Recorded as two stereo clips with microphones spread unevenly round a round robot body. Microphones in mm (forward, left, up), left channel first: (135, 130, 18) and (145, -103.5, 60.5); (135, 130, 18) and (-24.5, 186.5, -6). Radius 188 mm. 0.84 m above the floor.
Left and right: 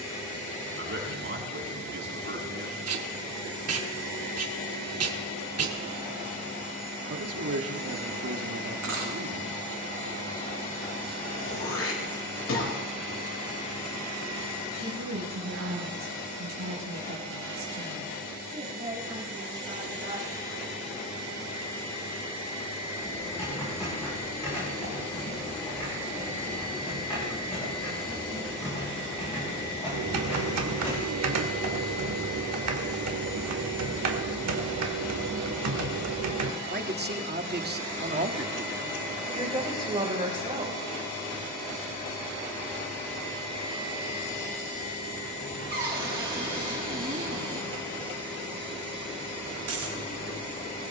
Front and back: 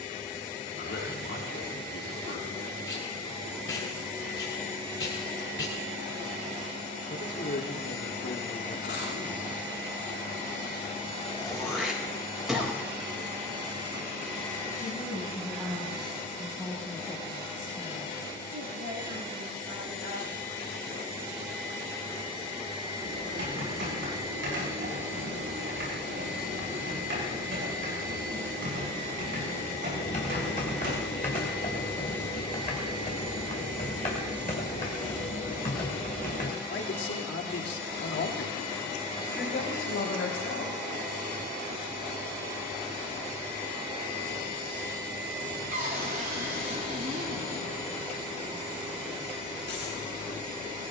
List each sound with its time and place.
0.8 s a man speaking: 60° right, 6.5 m
2.9 s tape being pulled: 75° right, 1.6 m
7.1 s a man speaking: 70° right, 2 m
8.8 s a dropped coin: 80° right, 5 m
11.3 s throat clearing: 70° left, 4.5 m
14.7 s a woman speaking: 105° right, 3.5 m
18.5 s a woman speaking: 155° right, 8.5 m
23.0 s typing on a keyboard: 175° left, 6.5 m
29.9 s typing on a keyboard: 90° right, 1.5 m
36.6 s a man speaking: 35° right, 1.7 m
39.3 s a woman speaking: 30° right, 4 m
45.7 s a cupboard door: 150° right, 1.7 m
49.7 s a dropped coin: 80° right, 4 m